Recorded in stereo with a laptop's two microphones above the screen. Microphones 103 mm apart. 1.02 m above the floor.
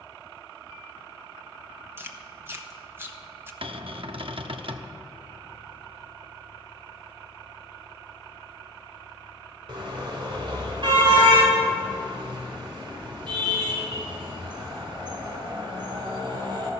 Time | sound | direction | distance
2.0 | chewing | 25° right (ahead or behind) | 1.3 m
3.6 | a cupboard door | 60° right (ahead or behind) | 0.8 m
9.7 | a car horn | 55° right (ahead or behind) | 2.5 m